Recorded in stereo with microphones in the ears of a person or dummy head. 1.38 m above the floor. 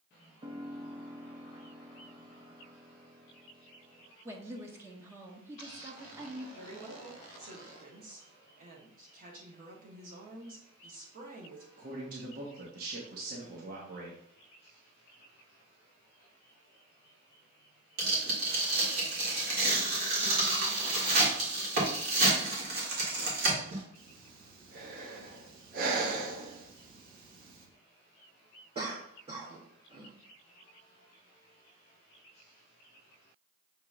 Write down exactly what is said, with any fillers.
When Lewis came home, he discovered a new... Very well, said the prince, and catching her up in his arms, he sprang with... According to the booklet, the ship was simple to operate.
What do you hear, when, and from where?
0.4 s a piano: 20° right (ahead or behind), 0.5 m
4.2 s a woman speaking: 10° right (ahead or behind), 0.6 m
6.5 s a woman speaking: 50° right (ahead or behind), 1.1 m
11.8 s a man speaking: 55° right (ahead or behind), 1.0 m
18.0 s tearing paper: 60° right (ahead or behind), 1.6 m
23.9 s breathing: 55° right (ahead or behind), 1.0 m
28.8 s a cough: 30° right (ahead or behind), 1.2 m